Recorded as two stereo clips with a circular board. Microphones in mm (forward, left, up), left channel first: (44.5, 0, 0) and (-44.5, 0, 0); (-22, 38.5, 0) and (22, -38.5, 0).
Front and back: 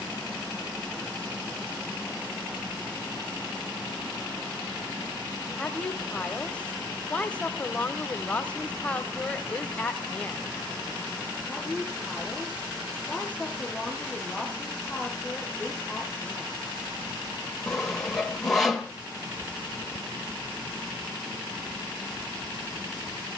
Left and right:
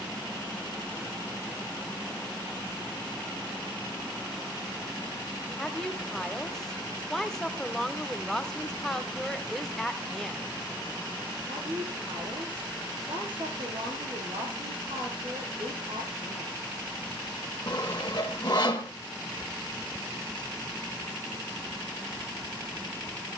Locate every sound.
5.6 s a woman speaking: 45° left, 1.0 m
11.5 s a woman speaking: 75° right, 6.5 m
17.7 s sawing: 85° left, 1.3 m